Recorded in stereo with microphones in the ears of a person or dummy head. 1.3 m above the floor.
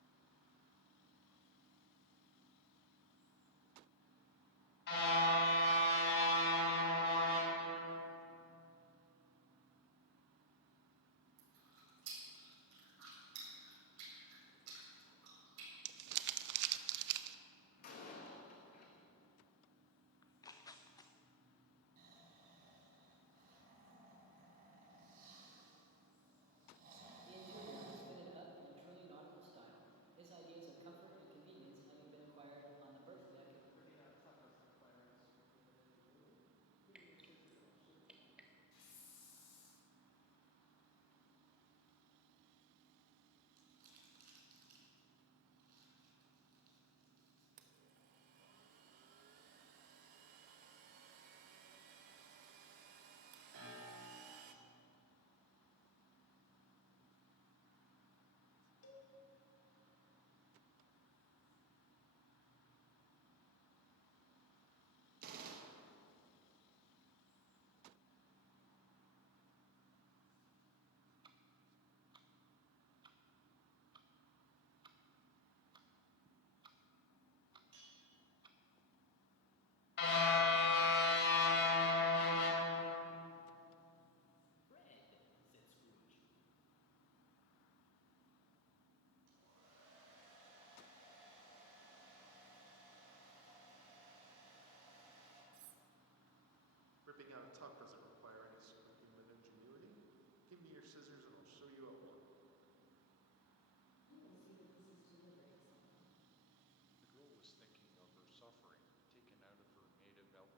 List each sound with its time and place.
4.9 s a car horn: 60° left (ahead or behind), 6 m
11.4 s chewing: 70° right (ahead or behind), 4.5 m
15.8 s crumpling: 65° right (ahead or behind), 0.6 m
17.8 s a door slam: 50° left (ahead or behind), 1.5 m
20.2 s tearing paper: 25° left (ahead or behind), 0.7 m
22.0 s snoring: 50° right (ahead or behind), 2.5 m
27.3 s a man speaking: 30° right (ahead or behind), 2.5 m
33.8 s a man speaking: 25° left (ahead or behind), 1.9 m
37.0 s dripping: centre (ahead or behind), 1.0 m
38.7 s a hiss: 80° left, 5.5 m
43.6 s crumpling: 50° right (ahead or behind), 3.5 m
47.6 s a blender: 35° right (ahead or behind), 0.6 m
53.5 s a piano: 85° right, 3.5 m
58.8 s a cowbell: 75° left (ahead or behind), 2.0 m
65.2 s a gunshot: 55° right (ahead or behind), 1.3 m
71.2 s ticking: 20° right (ahead or behind), 0.7 m
77.7 s a bell: 25° right (ahead or behind), 2.5 m
80.0 s a car horn: 60° left (ahead or behind), 2.5 m
84.7 s a man speaking: 40° left (ahead or behind), 1.6 m
89.3 s a hair dryer: 60° right (ahead or behind), 4 m
95.5 s cutlery clinking: 45° right (ahead or behind), 0.8 m
97.1 s a man speaking: 80° right, 1.6 m
104.0 s a woman speaking: 85° left, 3.5 m
107.0 s a man speaking: 10° left (ahead or behind), 1.0 m